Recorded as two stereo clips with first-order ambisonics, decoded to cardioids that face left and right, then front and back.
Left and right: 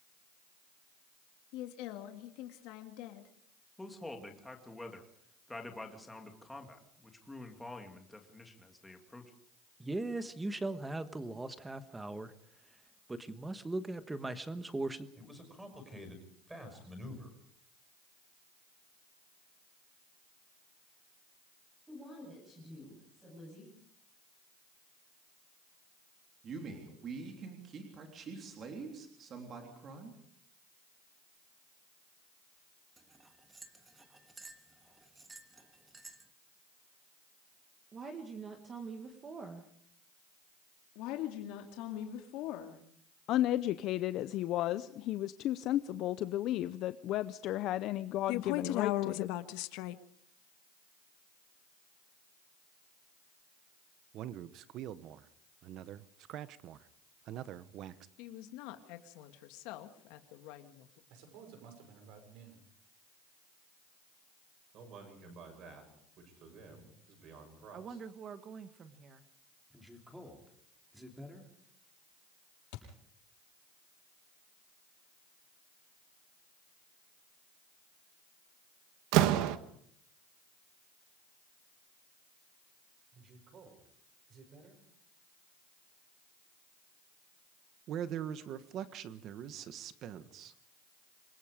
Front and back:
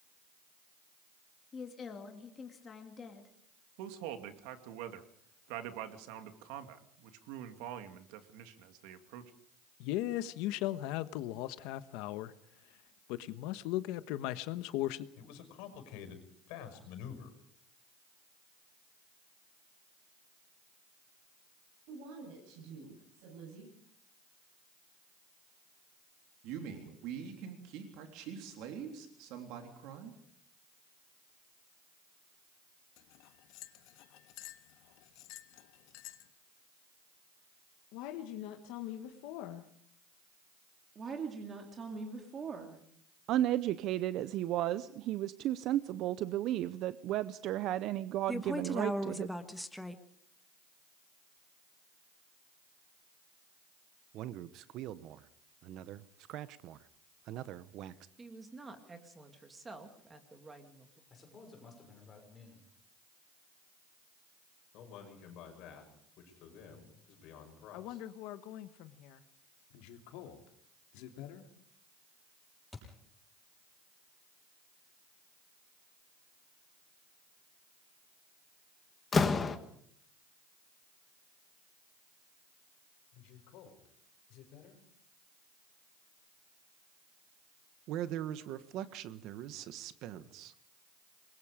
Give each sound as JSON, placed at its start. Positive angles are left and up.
{"t": 1.5, "sound": "a woman speaking", "azimuth_deg": 70, "distance_m": 2.5}
{"t": 3.8, "sound": "a man speaking", "azimuth_deg": 175, "distance_m": 2.5}
{"t": 9.8, "sound": "a man speaking", "azimuth_deg": -10, "distance_m": 1.2}
{"t": 15.2, "sound": "a man speaking", "azimuth_deg": -5, "distance_m": 5.5}
{"t": 21.9, "sound": "a woman speaking", "azimuth_deg": -170, "distance_m": 10.0}
{"t": 26.4, "sound": "a man speaking", "azimuth_deg": -150, "distance_m": 3.5}
{"t": 33.0, "sound": "cutlery clinking", "azimuth_deg": -15, "distance_m": 1.4}
{"t": 37.9, "sound": "a woman speaking", "azimuth_deg": -25, "distance_m": 1.9}
{"t": 41.0, "sound": "a woman speaking", "azimuth_deg": 115, "distance_m": 2.5}
{"t": 43.3, "sound": "a woman speaking", "azimuth_deg": 135, "distance_m": 0.6}
{"t": 48.3, "sound": "a woman speaking", "azimuth_deg": 90, "distance_m": 1.3}
{"t": 54.1, "sound": "a man speaking", "azimuth_deg": -135, "distance_m": 0.9}
{"t": 58.2, "sound": "a woman speaking", "azimuth_deg": 105, "distance_m": 2.5}
{"t": 61.1, "sound": "a man speaking", "azimuth_deg": -70, "distance_m": 6.0}
{"t": 64.7, "sound": "a man speaking", "azimuth_deg": -40, "distance_m": 7.5}
{"t": 67.7, "sound": "a woman speaking", "azimuth_deg": -30, "distance_m": 1.4}
{"t": 69.7, "sound": "a man speaking", "azimuth_deg": -5, "distance_m": 3.0}
{"t": 72.7, "sound": "a thud", "azimuth_deg": 85, "distance_m": 7.0}
{"t": 79.1, "sound": "a door slam", "azimuth_deg": -70, "distance_m": 1.3}
{"t": 83.1, "sound": "a man speaking", "azimuth_deg": -30, "distance_m": 5.5}
{"t": 87.9, "sound": "a man speaking", "azimuth_deg": -140, "distance_m": 1.3}